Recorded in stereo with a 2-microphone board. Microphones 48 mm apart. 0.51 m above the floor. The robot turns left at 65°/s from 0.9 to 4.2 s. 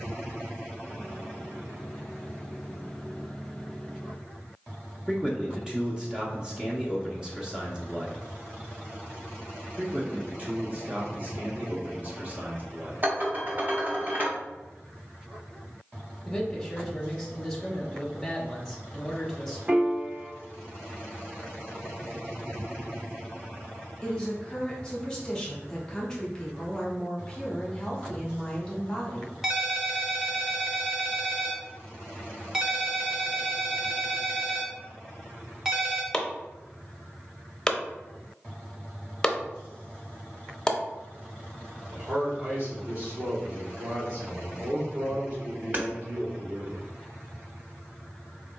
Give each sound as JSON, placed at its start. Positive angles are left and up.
{"t": 5.1, "sound": "a man speaking", "side_deg": -20, "distance_m": 0.7}
{"t": 9.8, "sound": "a man speaking", "side_deg": -35, "distance_m": 1.0}
{"t": 13.0, "sound": "dishes clattering", "side_deg": -40, "distance_m": 0.8}
{"t": 16.2, "sound": "a man speaking", "side_deg": 5, "distance_m": 1.1}
{"t": 19.7, "sound": "a piano", "side_deg": -35, "distance_m": 0.7}
{"t": 24.0, "sound": "a woman speaking", "side_deg": 15, "distance_m": 1.1}
{"t": 29.4, "sound": "a ringtone", "side_deg": -10, "distance_m": 0.7}
{"t": 36.1, "sound": "chopping", "side_deg": 15, "distance_m": 0.6}
{"t": 41.9, "sound": "a man speaking", "side_deg": -50, "distance_m": 1.9}
{"t": 45.7, "sound": "hammering", "side_deg": -40, "distance_m": 0.7}